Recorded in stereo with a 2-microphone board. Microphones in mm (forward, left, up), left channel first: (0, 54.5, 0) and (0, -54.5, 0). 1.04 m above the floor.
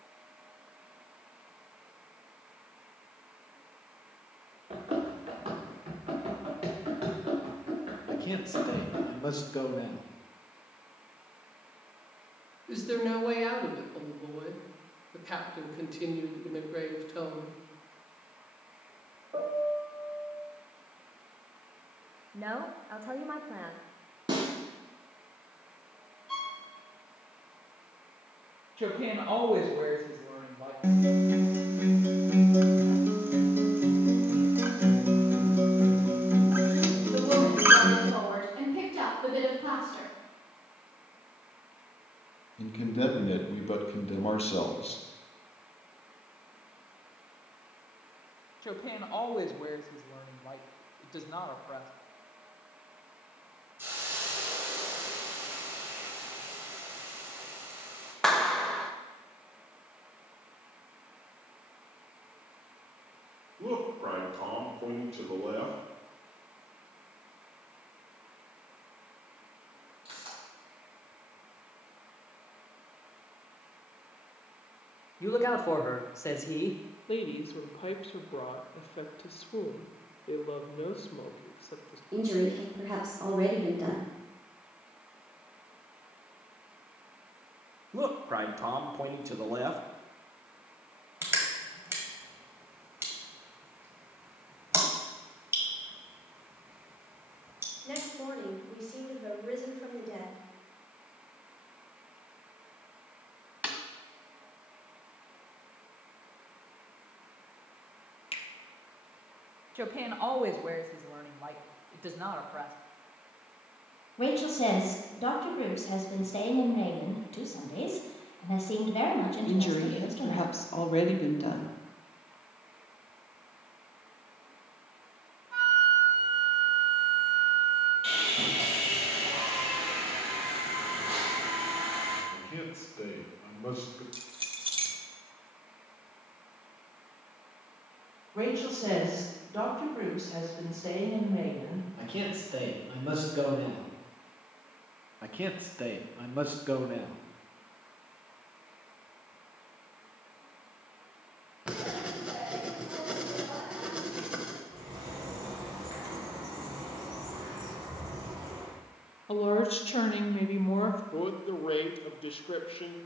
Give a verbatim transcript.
I can't stay. I must go now. Is there no way out of it, old boy? The captain continued in a grave tone. No, I'll tell you my plan. Chopin always wears his learning like The woman started forward and picked up the bit of plaster. In condemning it, we but condemn ourselves. Chopin always wears his learning lightly. It does not oppress. Look, cried Tom, pointing to the left. You look out for her, says he. Ladies, when pipes are brought, affect to swoon. They love no smoke except the injury had perhaps already been done. Look, cried Tom, pointing to the left. Next morning, we seem to have risen from the dead. Chopin always wears his learning lightly. It does not oppress. Rachel says Doctor Bruce has been staying in Raymond two Sundays and has seemed very much interested Injury in Mister perhaps Mann. Already been done. I can't stay. I must go. Rachel says Doctor Bruce has been staying in Raymond. I can't stay. I must go now. I can't stay. I must go now. A large turning may be more at the rate of description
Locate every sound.
4.7 s running footsteps: 70° right (ahead or behind), 2.5 m; by 9.1 s 60° right (ahead or behind), 5 m
8.1 s a man speaking: 35° left (ahead or behind), 1.1 m
12.7 s a woman speaking: 5° right (ahead or behind), 1.6 m
19.3 s a piano: 55° right (ahead or behind), 2 m
22.3 s a woman speaking: 15° right (ahead or behind), 0.8 m
24.3 s a snare drum: 45° right (ahead or behind), 2.5 m
26.3 s a violin: centre (ahead or behind), 4 m
28.8 s a woman speaking: 65° right (ahead or behind), 1.4 m
30.8 s a guitar: 20° right (ahead or behind), 0.5 m
37.1 s a woman speaking: 60° right (ahead or behind), 3 m
42.6 s a man speaking: 70° left (ahead or behind), 1.1 m
48.6 s a woman speaking: 40° left (ahead or behind), 0.7 m
53.8 s a hiss: 20° right (ahead or behind), 1.4 m
58.2 s a clap: 5° left (ahead or behind), 0.9 m
63.6 s a man speaking: 75° right (ahead or behind), 3 m
70.0 s a pop: 60° right (ahead or behind), 4.5 m
75.2 s a man speaking: 25° left (ahead or behind), 0.8 m
77.1 s a woman speaking: 65° left (ahead or behind), 0.8 m
82.1 s a woman speaking: 30° right (ahead or behind), 1.1 m
87.9 s a man speaking: 25° right (ahead or behind), 0.8 m
91.2 s crushing: 25° right (ahead or behind), 1.8 m
97.8 s a woman speaking: centre (ahead or behind), 4 m
103.6 s a snare drum: 15° right (ahead or behind), 1.5 m
108.3 s a finger snap: 65° left (ahead or behind), 0.9 m
109.8 s a woman speaking: 20° right (ahead or behind), 0.7 m
114.2 s a woman speaking: 80° left, 1.3 m
119.5 s a woman speaking: 70° left (ahead or behind), 1.1 m
125.5 s a flute: 5° right (ahead or behind), 4 m
128.0 s sawing: 70° right (ahead or behind), 3 m
132.3 s a man speaking: 25° left (ahead or behind), 2 m
134.1 s keys jangling: 55° right (ahead or behind), 0.6 m
138.3 s a woman speaking: 30° right (ahead or behind), 3.5 m
142.0 s a man speaking: 65° right (ahead or behind), 3 m
145.2 s a man speaking: 15° right (ahead or behind), 0.7 m
151.7 s writing: 10° right (ahead or behind), 0.8 m
154.7 s a bird: 45° right (ahead or behind), 3 m
159.3 s a woman speaking: 65° left (ahead or behind), 0.8 m
161.1 s a man speaking: 60° left (ahead or behind), 0.7 m